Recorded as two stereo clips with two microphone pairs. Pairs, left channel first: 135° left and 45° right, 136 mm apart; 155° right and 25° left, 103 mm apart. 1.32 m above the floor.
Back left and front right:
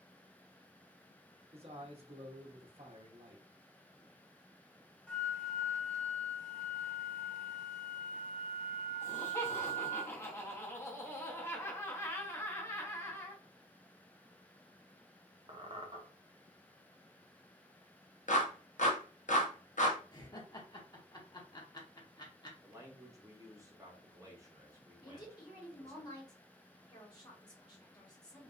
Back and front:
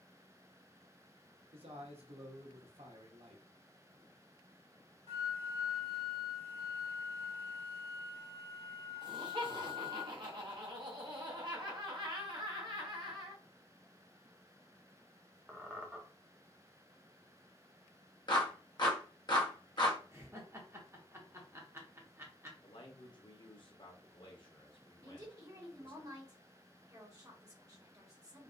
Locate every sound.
1.5 s a man speaking: straight ahead, 0.8 m
5.1 s a flute: 145° right, 0.8 m
9.0 s laughter: 65° left, 0.8 m
15.5 s a squeak: 40° right, 0.5 m
18.3 s a clap: 160° left, 0.8 m
20.1 s laughter: 80° left, 0.9 m
22.6 s a man speaking: 115° right, 0.8 m
25.0 s a woman speaking: 75° left, 1.2 m